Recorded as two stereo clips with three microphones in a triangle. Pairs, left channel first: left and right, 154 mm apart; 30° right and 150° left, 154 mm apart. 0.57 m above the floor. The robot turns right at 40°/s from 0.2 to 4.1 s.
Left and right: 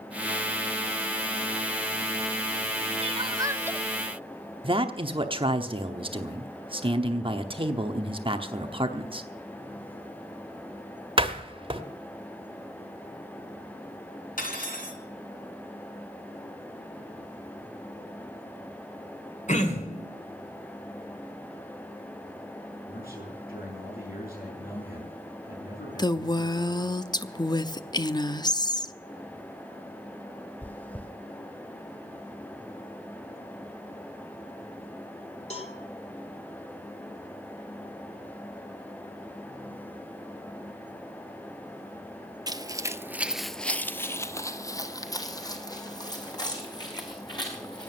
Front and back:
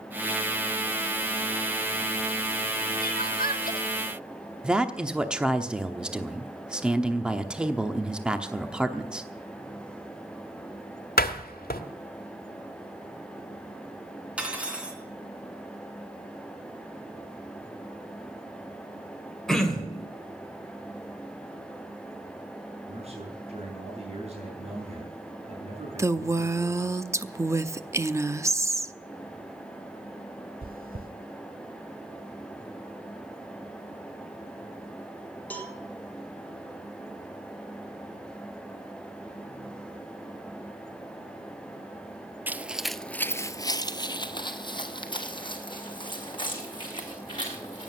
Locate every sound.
3.0 s crying: 40° right, 0.7 m; by 3.8 s 10° right, 0.7 m
4.6 s a man speaking: 125° right, 1.0 m
11.2 s a door slam: 35° right, 1.3 m
14.4 s cutlery clinking: 70° left, 3.5 m
19.5 s throat clearing: 55° left, 2.5 m
22.9 s a man speaking: 105° left, 8.5 m
26.0 s a woman speaking: 105° left, 0.6 m
30.6 s chewing: 170° left, 1.5 m
35.5 s a cowbell: 50° left, 2.5 m
42.5 s footsteps: 135° right, 0.7 m; by 47.9 s 30° left, 3 m